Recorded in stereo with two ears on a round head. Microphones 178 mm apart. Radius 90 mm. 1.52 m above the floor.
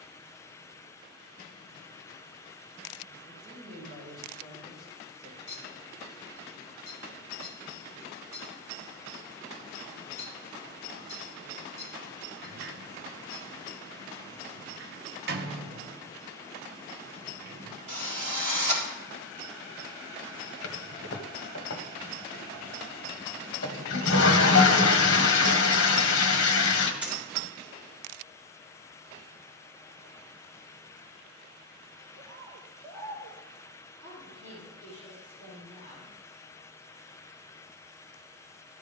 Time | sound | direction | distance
3.2 | a man speaking | 55° right (ahead or behind) | 5 m
5.5 | a clink | 15° left (ahead or behind) | 2 m
12.4 | a sliding door | 55° right (ahead or behind) | 0.8 m
17.9 | a drill | 30° right (ahead or behind) | 3 m
20.6 | a toilet flushing | 60° left (ahead or behind) | 1.3 m
27.0 | a dropped coin | 5° right (ahead or behind) | 3 m
32.2 | a bird | 15° left (ahead or behind) | 3 m
34.0 | a woman speaking | 10° left (ahead or behind) | 5.5 m